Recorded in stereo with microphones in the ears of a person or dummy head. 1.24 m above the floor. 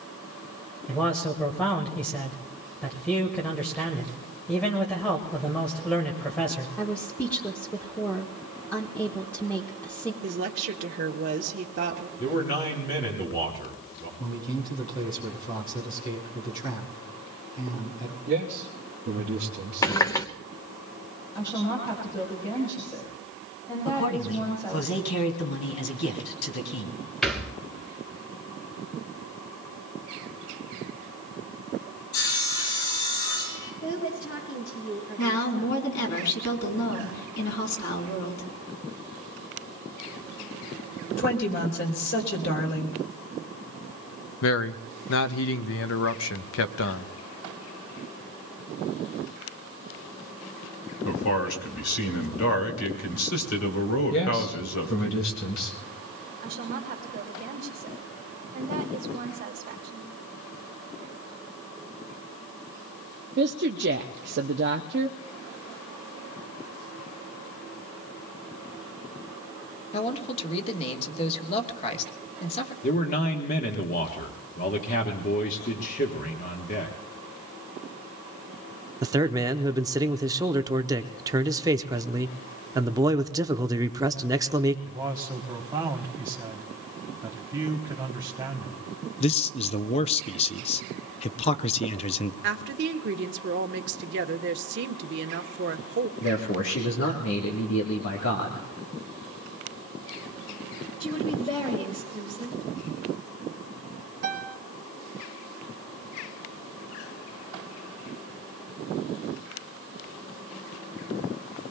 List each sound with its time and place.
0.9 s a man speaking: 10° left (ahead or behind), 1.5 m
6.8 s a woman speaking: 10° left (ahead or behind), 0.8 m
10.2 s a woman speaking: 60° right (ahead or behind), 0.9 m
12.2 s a man speaking: 55° left (ahead or behind), 5 m
14.2 s a man speaking: 45° left (ahead or behind), 7.5 m
18.3 s a man speaking: 50° right (ahead or behind), 1.4 m
19.8 s a running tap: 25° left (ahead or behind), 0.5 m
21.4 s a woman speaking: 25° left (ahead or behind), 4.5 m
23.9 s a man speaking: 75° left (ahead or behind), 2.5 m
27.2 s a thud: 5° left (ahead or behind), 1.0 m
32.1 s sawing: 75° left (ahead or behind), 7 m
33.8 s a woman speaking: 70° left (ahead or behind), 6.5 m
35.2 s a woman speaking: 60° left (ahead or behind), 4 m
41.2 s a woman speaking: 65° left (ahead or behind), 3 m
44.4 s a man speaking: 75° left (ahead or behind), 0.5 m
51.0 s a man speaking: 85° left, 2.5 m
54.1 s a man speaking: 90° left, 4 m
56.4 s a woman speaking: 40° right (ahead or behind), 2.5 m
63.4 s a woman speaking: 45° right (ahead or behind), 0.6 m
69.9 s a man speaking: 35° left (ahead or behind), 1.2 m
72.8 s a man speaking: 40° left (ahead or behind), 1.1 m
79.0 s a man speaking: 20° right (ahead or behind), 0.5 m
84.8 s a man speaking: 15° right (ahead or behind), 1.6 m
89.2 s a man speaking: 30° left (ahead or behind), 0.5 m
92.4 s a woman speaking: 60° right (ahead or behind), 1.0 m
96.2 s a man speaking: 80° left, 1.4 m
101.0 s a woman speaking: 30° left (ahead or behind), 3 m
104.2 s a piano: 45° right (ahead or behind), 1.1 m